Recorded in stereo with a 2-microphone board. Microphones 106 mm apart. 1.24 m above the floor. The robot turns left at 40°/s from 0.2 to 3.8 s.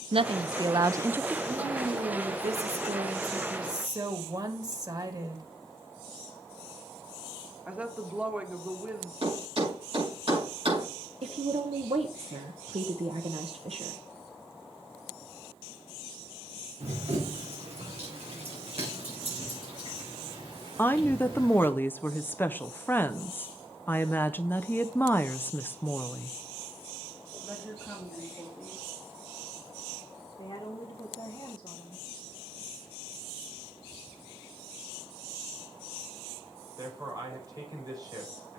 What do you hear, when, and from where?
0.1 s a woman speaking: 120° right, 0.6 m; by 1.4 s 170° right, 0.6 m
1.4 s a woman speaking: 50° right, 1.9 m; by 5.5 s 140° right, 1.9 m
7.7 s a woman speaking: 10° right (ahead or behind), 1.2 m
9.2 s a thud: 60° right (ahead or behind), 6.5 m
11.2 s a woman speaking: 65° right (ahead or behind), 1.0 m
16.8 s running footsteps: 75° right (ahead or behind), 4.5 m; by 21.7 s 45° right (ahead or behind), 6.5 m
20.8 s a woman speaking: 20° left (ahead or behind), 0.5 m
27.4 s a woman speaking: 5° right (ahead or behind), 2.5 m
30.4 s a woman speaking: 40° left (ahead or behind), 1.6 m
36.8 s a man speaking: 35° right (ahead or behind), 5.5 m